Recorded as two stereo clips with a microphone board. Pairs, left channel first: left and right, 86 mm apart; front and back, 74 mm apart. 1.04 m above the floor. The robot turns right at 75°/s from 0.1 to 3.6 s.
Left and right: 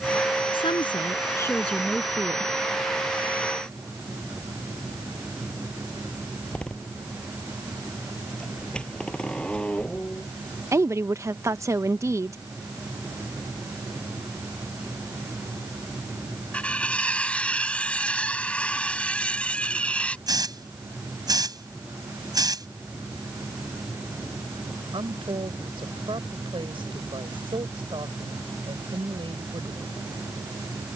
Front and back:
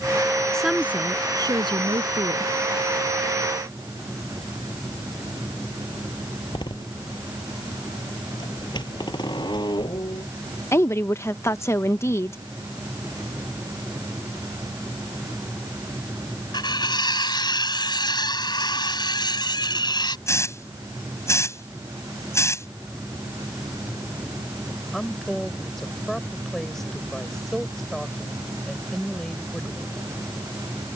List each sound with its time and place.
0.5 s a woman speaking: 85° left; by 2.5 s 130° right
6.5 s a door slam: 10° left
10.7 s a woman speaking: 45° right
16.5 s cutlery clinking: 15° left
20.3 s a hiss: 50° right
24.9 s a woman speaking: 85° right